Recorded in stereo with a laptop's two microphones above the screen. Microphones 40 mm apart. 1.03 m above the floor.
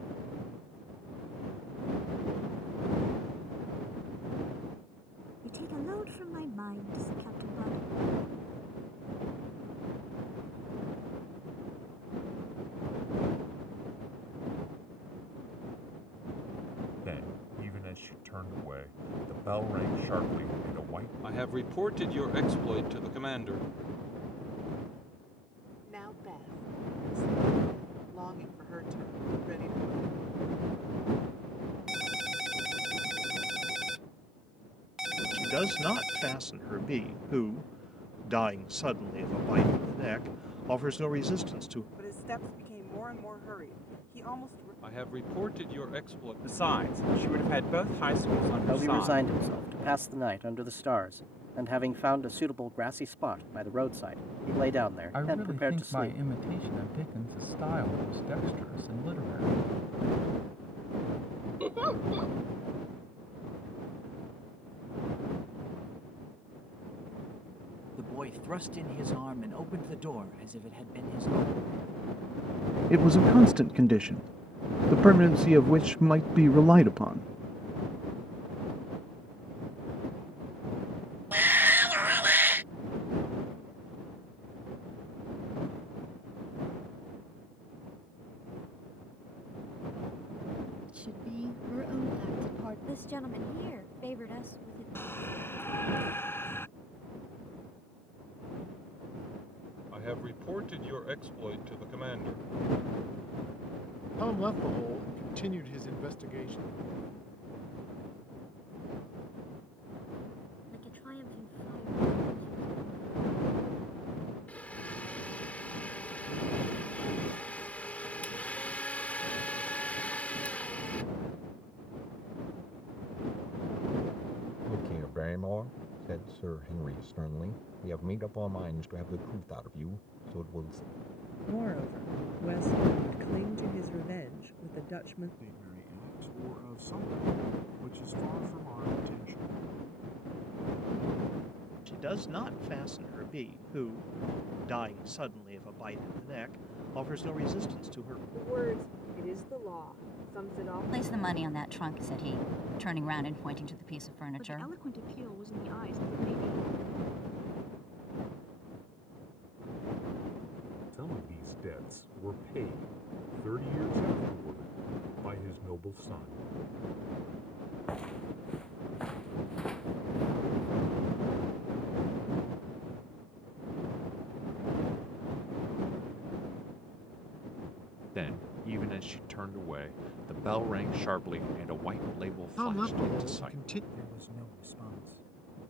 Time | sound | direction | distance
5.4 | a woman speaking | 80° right | ?
17.1 | a man speaking | 85° right | ?
21.2 | a man speaking | 10° right (ahead or behind) | ?
25.9 | a woman speaking | 25° right (ahead or behind) | ?
31.9 | a ringtone | 15° right (ahead or behind) | ?
35.3 | a man speaking | 15° right (ahead or behind) | ?
42.0 | a woman speaking | 70° left (ahead or behind) | ?
44.8 | a man speaking | 30° left (ahead or behind) | ?
46.4 | a woman speaking | 70° left (ahead or behind) | ?
48.7 | a man speaking | 65° right (ahead or behind) | ?
55.1 | a man speaking | 40° right (ahead or behind) | ?
61.6 | a giggle | 45° right (ahead or behind) | ?
68.0 | a man speaking | 35° right (ahead or behind) | ?
72.9 | a man speaking | 25° right (ahead or behind) | ?
81.3 | a shout | 55° right (ahead or behind) | ?
90.9 | a woman speaking | 30° right (ahead or behind) | ?
92.9 | a woman speaking | 60° left (ahead or behind) | ?
95.0 | a shout | 70° left (ahead or behind) | ?
99.9 | a man speaking | 30° right (ahead or behind) | ?
104.2 | a man speaking | 30° left (ahead or behind) | ?
110.7 | a woman speaking | 40° left (ahead or behind) | ?
114.5 | a blender | 35° left (ahead or behind) | ?
124.7 | a man speaking | 15° left (ahead or behind) | ?
131.5 | a woman speaking | 75° left (ahead or behind) | ?
135.4 | a man speaking | 70° right (ahead or behind) | ?
141.9 | a man speaking | 20° right (ahead or behind) | ?
148.3 | a woman speaking | 25° left (ahead or behind) | ?
150.9 | a woman speaking | 15° left (ahead or behind) | ?
154.4 | a woman speaking | 25° left (ahead or behind) | ?
160.9 | a man speaking | 70° right (ahead or behind) | ?
167.9 | footsteps | 25° left (ahead or behind) | ?
178.2 | a man speaking | 20° right (ahead or behind) | ?
182.6 | a man speaking | 20° left (ahead or behind) | ?
183.9 | a man speaking | 65° right (ahead or behind) | ?